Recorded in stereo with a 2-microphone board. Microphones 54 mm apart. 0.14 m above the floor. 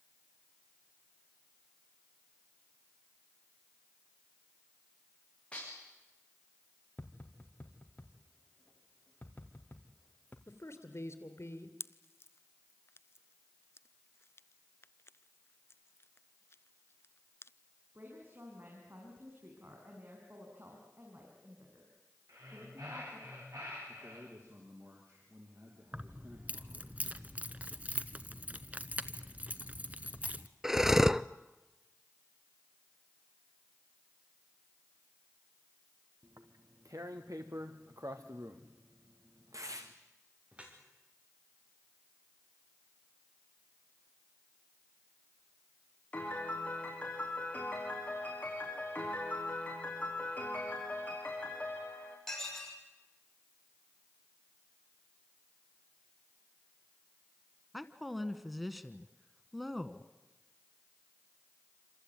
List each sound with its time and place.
5.5 s dishes clattering: 25° left (ahead or behind), 7 m
7.0 s tapping: 30° left (ahead or behind), 3 m
10.5 s a man speaking: 55° left (ahead or behind), 3 m
11.8 s a pop: 55° left (ahead or behind), 0.5 m
17.9 s a woman speaking: 45° right (ahead or behind), 7 m
22.3 s breathing: 75° right (ahead or behind), 9.5 m
23.9 s a man speaking: 65° right (ahead or behind), 6 m
25.9 s keys jangling: 30° right (ahead or behind), 1.0 m
30.6 s breathing: 10° right (ahead or behind), 0.5 m
36.2 s tearing paper: 85° right, 2.5 m
40.5 s dripping: 20° right (ahead or behind), 5 m
46.1 s a piano: 30° left (ahead or behind), 6 m
52.3 s dishes clattering: 10° left (ahead or behind), 5 m
57.7 s a woman speaking: centre (ahead or behind), 1.2 m